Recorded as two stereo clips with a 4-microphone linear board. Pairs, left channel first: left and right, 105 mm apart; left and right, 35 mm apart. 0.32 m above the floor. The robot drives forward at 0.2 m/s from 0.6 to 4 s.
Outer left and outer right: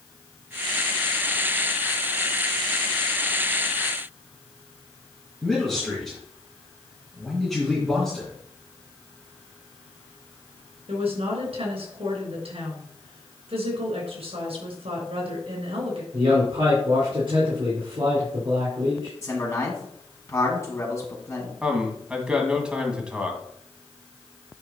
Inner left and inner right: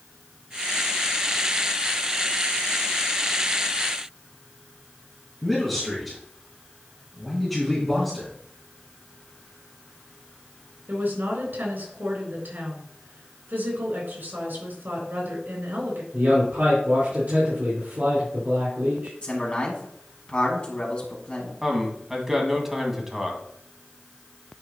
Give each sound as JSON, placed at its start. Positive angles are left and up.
{"t": 5.4, "sound": "a man speaking", "side_deg": 0, "distance_m": 3.5}
{"t": 10.9, "sound": "a woman speaking", "side_deg": -70, "distance_m": 3.5}
{"t": 16.1, "sound": "a man speaking", "side_deg": -55, "distance_m": 3.5}
{"t": 19.2, "sound": "a man speaking", "side_deg": 30, "distance_m": 3.0}
{"t": 21.6, "sound": "a man speaking", "side_deg": -10, "distance_m": 2.0}